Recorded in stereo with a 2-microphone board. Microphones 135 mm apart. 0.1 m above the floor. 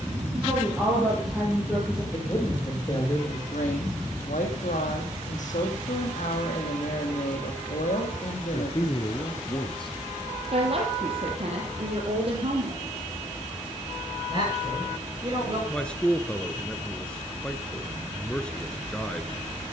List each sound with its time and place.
0.3 s a woman speaking: 5° right (ahead or behind), 5 m
2.1 s a man speaking: 25° left (ahead or behind), 6.5 m
3.5 s a woman speaking: 70° left (ahead or behind), 3.5 m
8.5 s a man speaking: 40° left (ahead or behind), 1.5 m
10.5 s a woman speaking: 45° right (ahead or behind), 3.5 m
14.3 s a woman speaking: 35° right (ahead or behind), 9.5 m
15.7 s a man speaking: 5° left (ahead or behind), 1.1 m